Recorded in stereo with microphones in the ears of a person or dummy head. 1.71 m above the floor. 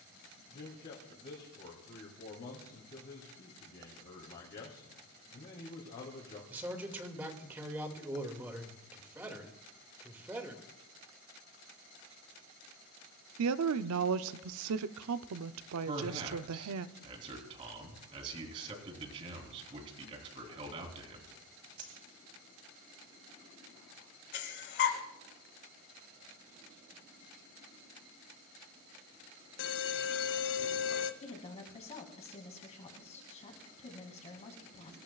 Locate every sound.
0.5 s a man speaking: 35° left (ahead or behind), 3 m
6.5 s a man speaking: 10° right (ahead or behind), 2 m
13.4 s a woman speaking: 85° right, 0.7 m
15.9 s a man speaking: 30° right (ahead or behind), 3.5 m
21.8 s a dropped coin: 45° right (ahead or behind), 2 m
24.3 s breathing: 65° left (ahead or behind), 2.5 m
29.6 s an alarm: 50° left (ahead or behind), 0.9 m
31.2 s a woman speaking: 30° left (ahead or behind), 2.5 m